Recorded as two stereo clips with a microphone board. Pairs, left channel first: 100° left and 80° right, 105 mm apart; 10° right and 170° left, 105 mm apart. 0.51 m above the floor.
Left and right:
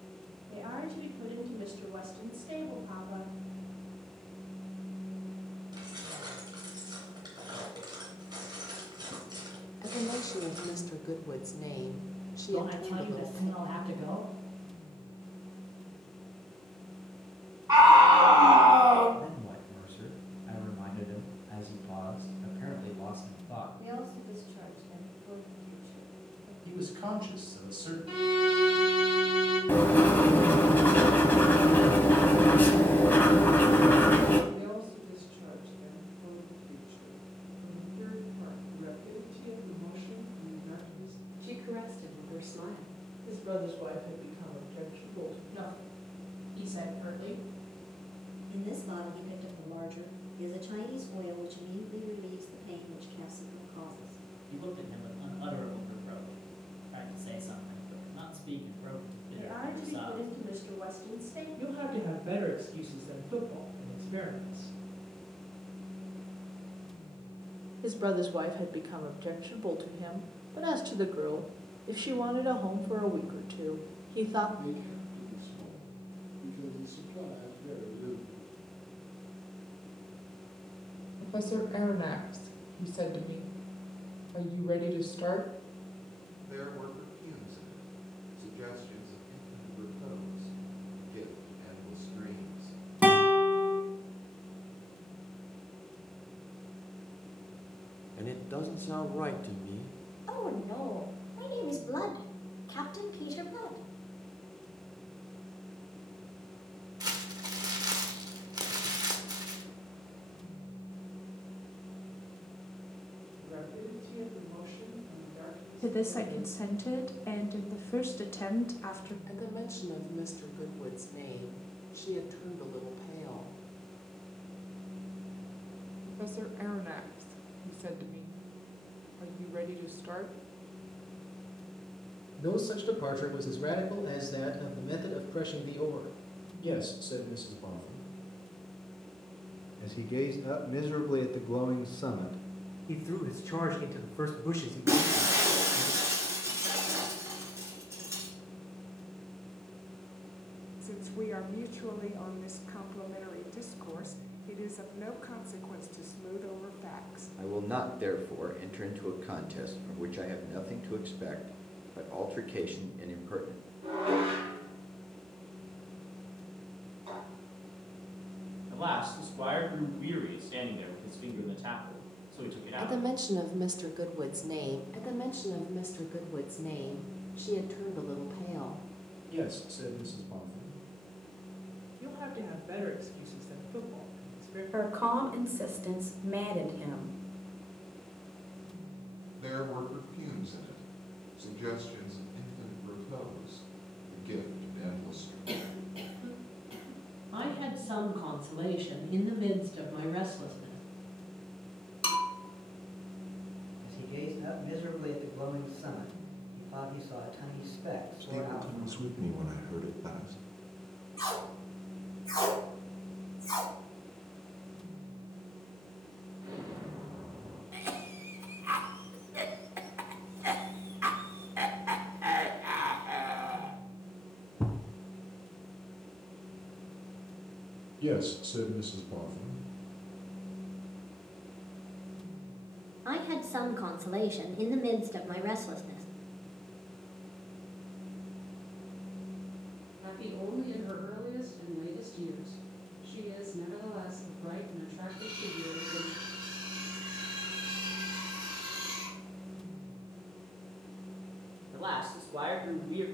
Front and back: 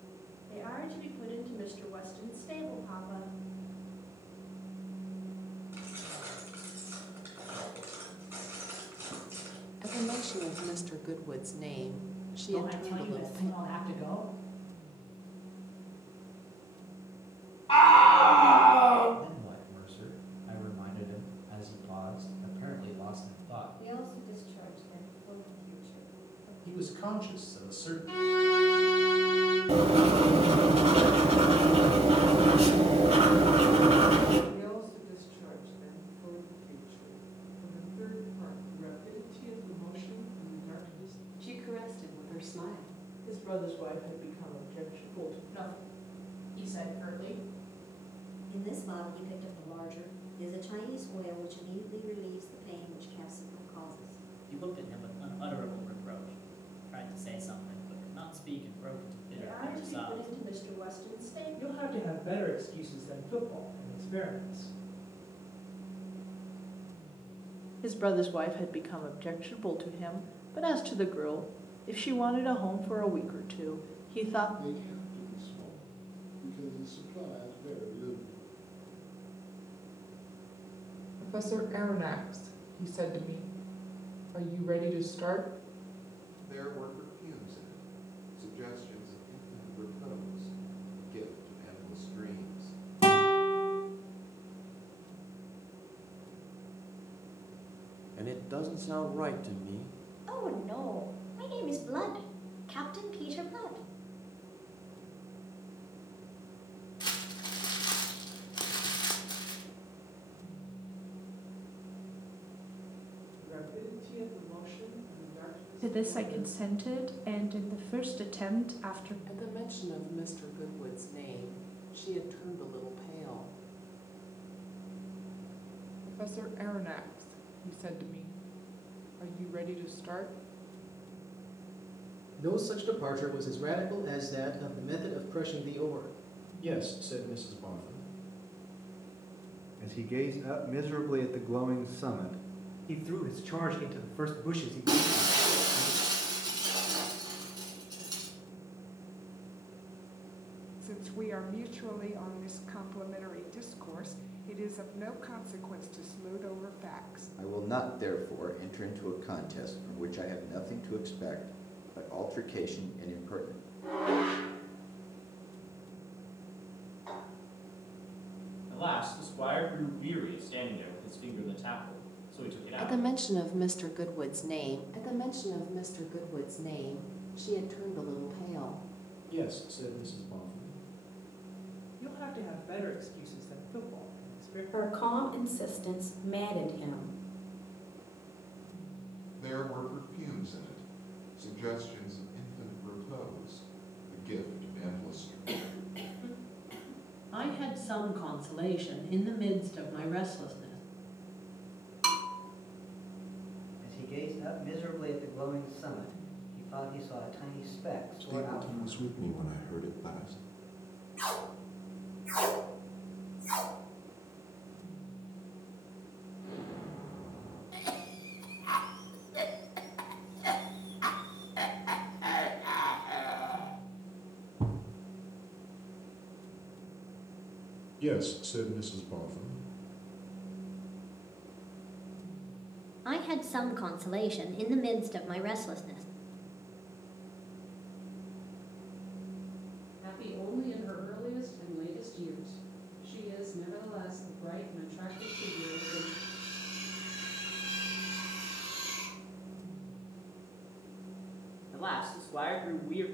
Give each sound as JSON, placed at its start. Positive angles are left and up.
{"t": 0.5, "sound": "a woman speaking", "azimuth_deg": -85, "distance_m": 3.0}
{"t": 5.7, "sound": "keys jangling", "azimuth_deg": -120, "distance_m": 3.0}
{"t": 9.8, "sound": "a woman speaking", "azimuth_deg": 80, "distance_m": 0.8}
{"t": 12.5, "sound": "a man speaking", "azimuth_deg": -70, "distance_m": 4.5}
{"t": 17.7, "sound": "a scream", "azimuth_deg": -30, "distance_m": 3.5}
{"t": 19.1, "sound": "a man speaking", "azimuth_deg": 170, "distance_m": 2.5}
{"t": 23.8, "sound": "a woman speaking", "azimuth_deg": -15, "distance_m": 3.0}
{"t": 26.6, "sound": "a man speaking", "azimuth_deg": -45, "distance_m": 3.5}
{"t": 28.1, "sound": "a violin", "azimuth_deg": -70, "distance_m": 3.0}
{"t": 29.7, "sound": "writing", "azimuth_deg": 170, "distance_m": 1.0}
{"t": 34.5, "sound": "a woman speaking", "azimuth_deg": -80, "distance_m": 2.0}
{"t": 38.7, "sound": "a woman speaking", "azimuth_deg": -95, "distance_m": 4.0}
{"t": 41.4, "sound": "a woman speaking", "azimuth_deg": -115, "distance_m": 1.4}
{"t": 43.2, "sound": "a woman speaking", "azimuth_deg": -85, "distance_m": 4.5}
{"t": 45.5, "sound": "a woman speaking", "azimuth_deg": -65, "distance_m": 3.0}
{"t": 48.5, "sound": "a woman speaking", "azimuth_deg": -75, "distance_m": 4.5}
{"t": 54.5, "sound": "a man speaking", "azimuth_deg": -100, "distance_m": 2.5}
{"t": 59.4, "sound": "a woman speaking", "azimuth_deg": -145, "distance_m": 2.5}
{"t": 61.6, "sound": "a woman speaking", "azimuth_deg": -50, "distance_m": 4.0}
{"t": 67.8, "sound": "a woman speaking", "azimuth_deg": -85, "distance_m": 0.9}
{"t": 74.6, "sound": "a man speaking", "azimuth_deg": -140, "distance_m": 2.5}
{"t": 81.2, "sound": "a woman speaking", "azimuth_deg": 125, "distance_m": 1.9}
{"t": 86.5, "sound": "a man speaking", "azimuth_deg": -135, "distance_m": 1.5}
{"t": 93.0, "sound": "a guitar", "azimuth_deg": -5, "distance_m": 1.3}
{"t": 98.2, "sound": "a man speaking", "azimuth_deg": 135, "distance_m": 0.8}
{"t": 100.3, "sound": "a woman speaking", "azimuth_deg": 95, "distance_m": 1.5}
{"t": 107.0, "sound": "crumpling", "azimuth_deg": -40, "distance_m": 1.0}
{"t": 113.4, "sound": "a woman speaking", "azimuth_deg": -125, "distance_m": 2.5}
{"t": 115.8, "sound": "a woman speaking", "azimuth_deg": 115, "distance_m": 0.8}
{"t": 119.3, "sound": "a woman speaking", "azimuth_deg": 50, "distance_m": 1.3}
{"t": 126.1, "sound": "a woman speaking", "azimuth_deg": -130, "distance_m": 0.8}
{"t": 132.4, "sound": "a man speaking", "azimuth_deg": 130, "distance_m": 1.1}
{"t": 136.6, "sound": "a man speaking", "azimuth_deg": 95, "distance_m": 1.8}
{"t": 139.8, "sound": "a man speaking", "azimuth_deg": 110, "distance_m": 1.0}
{"t": 142.9, "sound": "a man speaking", "azimuth_deg": 60, "distance_m": 1.1}
{"t": 144.9, "sound": "breaking glass", "azimuth_deg": -140, "distance_m": 2.5}
{"t": 150.8, "sound": "a woman speaking", "azimuth_deg": 105, "distance_m": 0.8}
{"t": 157.4, "sound": "a man speaking", "azimuth_deg": -20, "distance_m": 1.0}
{"t": 163.8, "sound": "dishes clattering", "azimuth_deg": -90, "distance_m": 3.0}
{"t": 168.7, "sound": "a man speaking", "azimuth_deg": -40, "distance_m": 3.5}
{"t": 172.8, "sound": "a woman speaking", "azimuth_deg": -90, "distance_m": 0.8}
{"t": 174.9, "sound": "a woman speaking", "azimuth_deg": 35, "distance_m": 0.9}
{"t": 179.3, "sound": "a man speaking", "azimuth_deg": -15, "distance_m": 2.0}
{"t": 182.0, "sound": "a woman speaking", "azimuth_deg": -40, "distance_m": 1.5}
{"t": 184.7, "sound": "a woman speaking", "azimuth_deg": -15, "distance_m": 1.5}
{"t": 189.4, "sound": "a man speaking", "azimuth_deg": -70, "distance_m": 4.0}
{"t": 195.5, "sound": "a cough", "azimuth_deg": -80, "distance_m": 4.0}
{"t": 197.3, "sound": "a woman speaking", "azimuth_deg": -100, "distance_m": 3.0}
{"t": 202.0, "sound": "a bell", "azimuth_deg": 85, "distance_m": 2.0}
{"t": 203.8, "sound": "a man speaking", "azimuth_deg": -90, "distance_m": 3.0}
{"t": 208.2, "sound": "a man speaking", "azimuth_deg": -30, "distance_m": 1.3}
{"t": 211.2, "sound": "tape being pulled", "azimuth_deg": 65, "distance_m": 2.0}
{"t": 216.4, "sound": "an explosion", "azimuth_deg": -50, "distance_m": 1.7}
{"t": 217.7, "sound": "a cough", "azimuth_deg": -30, "distance_m": 1.0}
{"t": 224.6, "sound": "a thud", "azimuth_deg": -175, "distance_m": 1.1}
{"t": 228.0, "sound": "a man speaking", "azimuth_deg": -100, "distance_m": 1.9}
{"t": 233.1, "sound": "a woman speaking", "azimuth_deg": -105, "distance_m": 1.0}
{"t": 240.0, "sound": "a woman speaking", "azimuth_deg": -60, "distance_m": 2.5}
{"t": 245.1, "sound": "cutlery clinking", "azimuth_deg": -40, "distance_m": 3.5}
{"t": 251.7, "sound": "a man speaking", "azimuth_deg": -80, "distance_m": 1.0}